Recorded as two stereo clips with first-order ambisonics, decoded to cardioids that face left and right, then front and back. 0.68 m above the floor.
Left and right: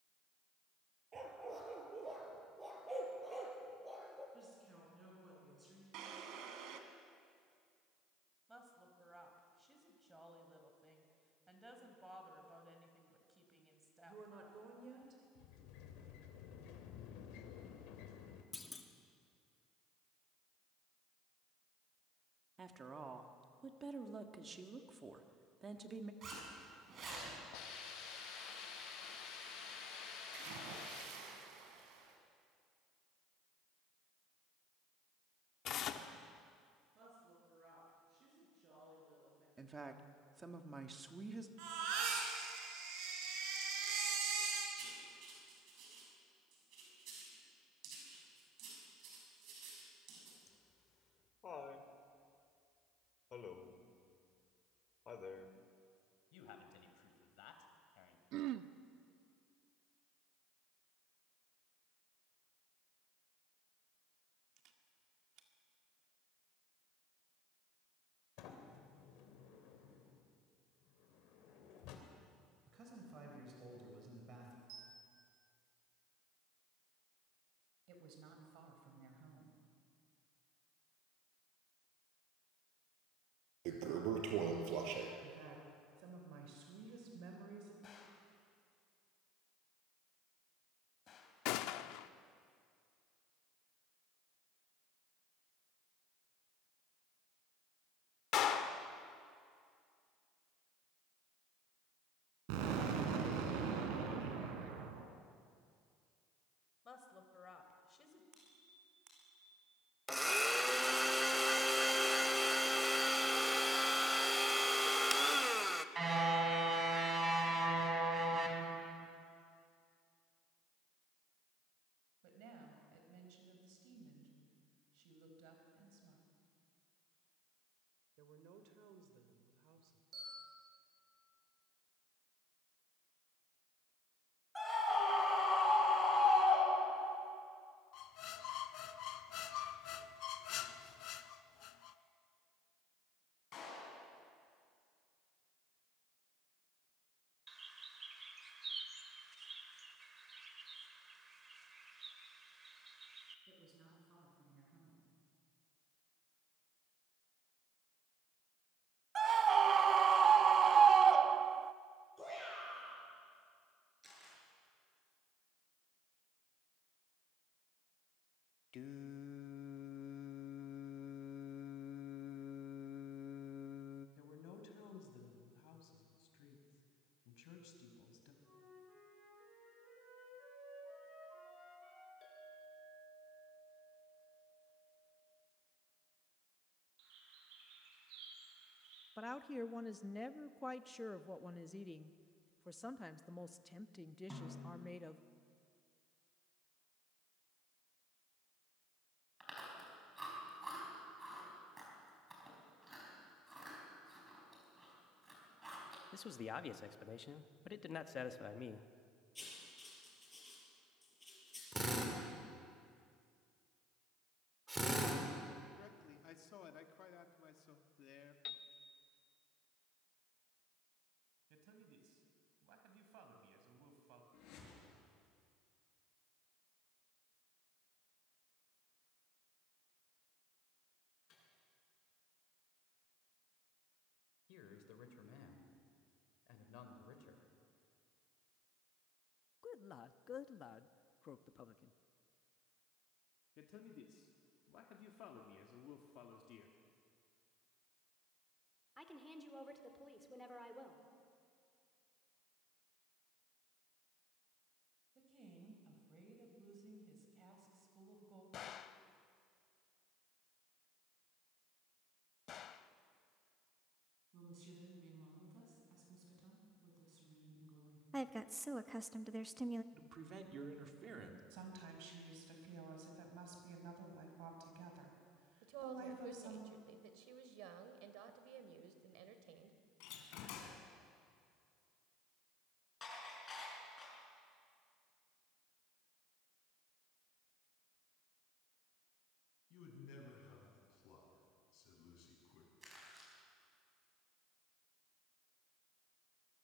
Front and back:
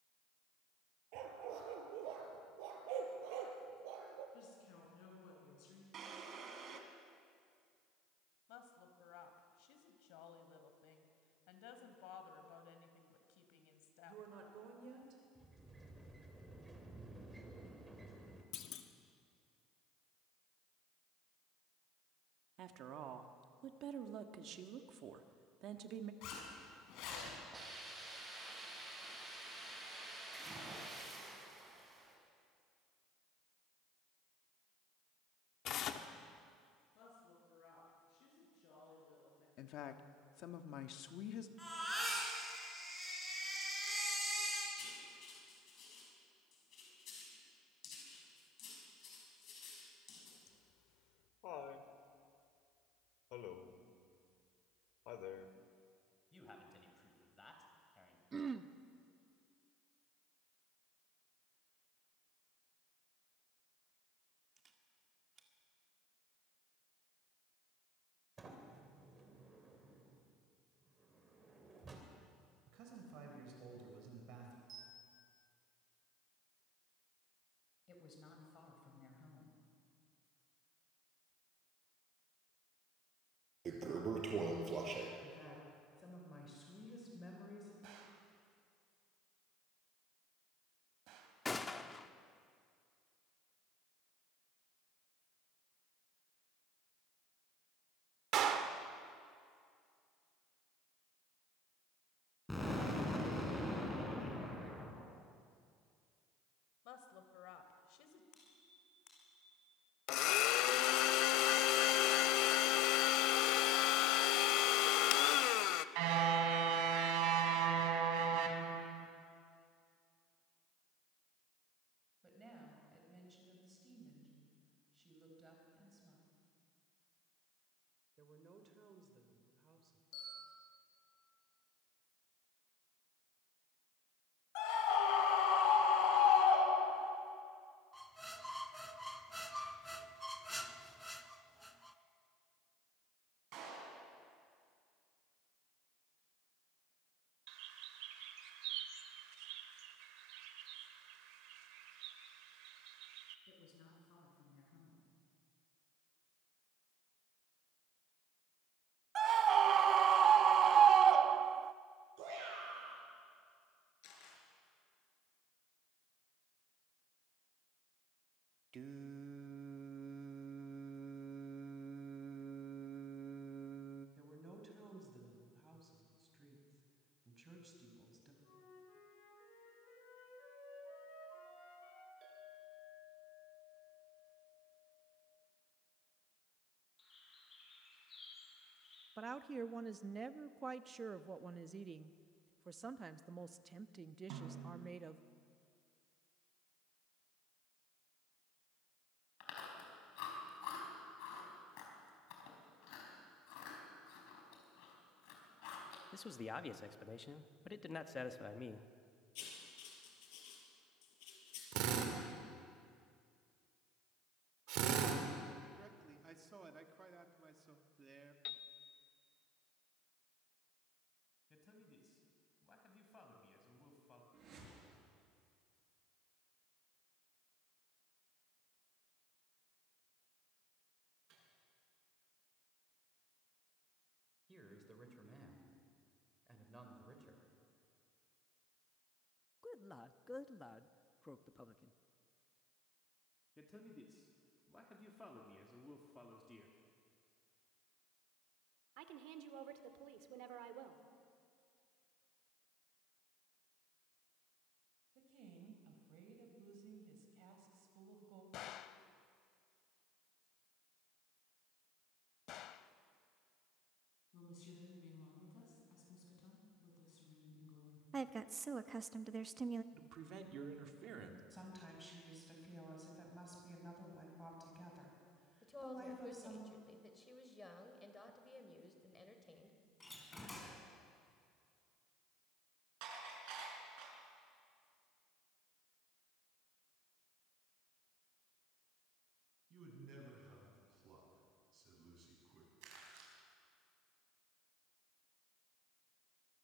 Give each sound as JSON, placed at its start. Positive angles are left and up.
{"t": 1.1, "sound": "a dog barking", "azimuth_deg": -155, "distance_m": 3.5}
{"t": 4.3, "sound": "a woman speaking", "azimuth_deg": -10, "distance_m": 8.5}
{"t": 5.9, "sound": "a drawer", "azimuth_deg": -125, "distance_m": 2.5}
{"t": 8.5, "sound": "a woman speaking", "azimuth_deg": -5, "distance_m": 3.0}
{"t": 14.1, "sound": "a woman speaking", "azimuth_deg": -145, "distance_m": 3.0}
{"t": 15.3, "sound": "a sliding door", "azimuth_deg": 100, "distance_m": 2.5}
{"t": 18.5, "sound": "a clunk", "azimuth_deg": 15, "distance_m": 1.5}
{"t": 22.6, "sound": "a woman speaking", "azimuth_deg": -155, "distance_m": 1.4}
{"t": 26.2, "sound": "a zipper", "azimuth_deg": -30, "distance_m": 5.5}
{"t": 27.5, "sound": "a hiss", "azimuth_deg": 105, "distance_m": 4.5}
{"t": 30.3, "sound": "a splash", "azimuth_deg": -105, "distance_m": 4.0}
{"t": 35.6, "sound": "tearing paper", "azimuth_deg": 45, "distance_m": 1.3}
{"t": 37.0, "sound": "a woman speaking", "azimuth_deg": -35, "distance_m": 9.5}
{"t": 39.6, "sound": "a woman speaking", "azimuth_deg": -20, "distance_m": 1.3}
{"t": 41.6, "sound": "a baby crying", "azimuth_deg": -90, "distance_m": 5.5}
{"t": 44.8, "sound": "writing", "azimuth_deg": -50, "distance_m": 7.0}
{"t": 50.5, "sound": "laughter", "azimuth_deg": 30, "distance_m": 1.8}
{"t": 56.3, "sound": "a man speaking", "azimuth_deg": 80, "distance_m": 3.5}
{"t": 58.3, "sound": "throat clearing", "azimuth_deg": -115, "distance_m": 0.8}
{"t": 64.6, "sound": "a camera shutter", "azimuth_deg": -120, "distance_m": 1.8}
{"t": 68.4, "sound": "a sliding door", "azimuth_deg": 110, "distance_m": 3.5}
{"t": 72.7, "sound": "a man speaking", "azimuth_deg": -150, "distance_m": 4.0}
{"t": 74.7, "sound": "a bell", "azimuth_deg": -115, "distance_m": 7.0}
{"t": 77.9, "sound": "a woman speaking", "azimuth_deg": -65, "distance_m": 4.5}
{"t": 83.7, "sound": "a toilet flushing", "azimuth_deg": -115, "distance_m": 3.5}
{"t": 85.2, "sound": "a woman speaking", "azimuth_deg": -75, "distance_m": 3.5}
{"t": 87.8, "sound": "a gunshot", "azimuth_deg": 150, "distance_m": 2.5}
{"t": 91.5, "sound": "a gunshot", "azimuth_deg": 75, "distance_m": 0.8}
{"t": 98.3, "sound": "a clap", "azimuth_deg": 135, "distance_m": 1.5}
{"t": 102.5, "sound": "an explosion", "azimuth_deg": -85, "distance_m": 3.5}
{"t": 106.8, "sound": "a woman speaking", "azimuth_deg": 20, "distance_m": 2.5}
{"t": 108.3, "sound": "a squeak", "azimuth_deg": -40, "distance_m": 4.5}
{"t": 110.1, "sound": "a blender", "azimuth_deg": 0, "distance_m": 0.7}
{"t": 116.0, "sound": "a car horn", "azimuth_deg": -165, "distance_m": 2.5}
{"t": 122.2, "sound": "a woman speaking", "azimuth_deg": -105, "distance_m": 4.5}
{"t": 128.2, "sound": "a woman speaking", "azimuth_deg": -115, "distance_m": 2.5}
{"t": 130.1, "sound": "a bell", "azimuth_deg": -30, "distance_m": 9.0}
{"t": 134.6, "sound": "a scream", "azimuth_deg": 0, "distance_m": 3.0}
{"t": 137.9, "sound": "a squeak", "azimuth_deg": 90, "distance_m": 0.8}
{"t": 143.5, "sound": "a clap", "azimuth_deg": 145, "distance_m": 5.5}
{"t": 147.5, "sound": "a bird", "azimuth_deg": -165, "distance_m": 1.1}
{"t": 153.5, "sound": "a woman speaking", "azimuth_deg": -20, "distance_m": 7.0}
{"t": 159.2, "sound": "a scream", "azimuth_deg": -140, "distance_m": 0.6}
{"t": 162.2, "sound": "a shout", "azimuth_deg": -175, "distance_m": 9.0}
{"t": 164.0, "sound": "a camera shutter", "azimuth_deg": -5, "distance_m": 7.0}
{"t": 168.7, "sound": "singing", "azimuth_deg": 125, "distance_m": 1.0}
{"t": 174.2, "sound": "a woman speaking", "azimuth_deg": 105, "distance_m": 4.5}
{"t": 178.4, "sound": "a flute", "azimuth_deg": -5, "distance_m": 6.0}
{"t": 182.2, "sound": "a clink", "azimuth_deg": 140, "distance_m": 8.0}
{"t": 187.0, "sound": "a bird", "azimuth_deg": -70, "distance_m": 6.0}
{"t": 189.2, "sound": "a woman speaking", "azimuth_deg": 160, "distance_m": 0.6}
{"t": 194.3, "sound": "a snare drum", "azimuth_deg": -175, "distance_m": 4.5}
{"t": 199.4, "sound": "chewing", "azimuth_deg": -10, "distance_m": 4.5}
{"t": 206.1, "sound": "a man speaking", "azimuth_deg": 60, "distance_m": 0.9}
{"t": 209.3, "sound": "writing", "azimuth_deg": 5, "distance_m": 5.5}
{"t": 211.7, "sound": "a drill", "azimuth_deg": -170, "distance_m": 3.0}
{"t": 215.8, "sound": "a man speaking", "azimuth_deg": 115, "distance_m": 1.5}
{"t": 218.4, "sound": "a piano", "azimuth_deg": 40, "distance_m": 0.7}
{"t": 221.5, "sound": "a man speaking", "azimuth_deg": -70, "distance_m": 3.5}
{"t": 224.3, "sound": "a whoosh", "azimuth_deg": 125, "distance_m": 7.0}
{"t": 231.3, "sound": "a microwave", "azimuth_deg": 140, "distance_m": 8.0}
{"t": 234.5, "sound": "a man speaking", "azimuth_deg": 100, "distance_m": 3.0}
{"t": 239.6, "sound": "a man speaking", "azimuth_deg": 75, "distance_m": 0.6}
{"t": 243.6, "sound": "a man speaking", "azimuth_deg": 80, "distance_m": 1.5}
{"t": 249.0, "sound": "a woman speaking", "azimuth_deg": 180, "distance_m": 1.9}
{"t": 255.2, "sound": "a woman speaking", "azimuth_deg": -155, "distance_m": 4.5}
{"t": 258.5, "sound": "a gunshot", "azimuth_deg": 40, "distance_m": 0.8}
{"t": 264.3, "sound": "a woman speaking", "azimuth_deg": -45, "distance_m": 7.0}
{"t": 268.1, "sound": "a woman speaking", "azimuth_deg": -165, "distance_m": 0.6}
{"t": 269.9, "sound": "a man speaking", "azimuth_deg": -145, "distance_m": 2.0}
{"t": 271.5, "sound": "a woman speaking", "azimuth_deg": -95, "distance_m": 4.5}
{"t": 275.6, "sound": "a woman speaking", "azimuth_deg": -80, "distance_m": 2.5}
{"t": 280.0, "sound": "a door slam", "azimuth_deg": 80, "distance_m": 3.5}
{"t": 283.0, "sound": "dishes clattering", "azimuth_deg": 165, "distance_m": 5.5}
{"t": 289.7, "sound": "a man speaking", "azimuth_deg": 125, "distance_m": 6.5}
{"t": 292.8, "sound": "crumpling", "azimuth_deg": -170, "distance_m": 6.0}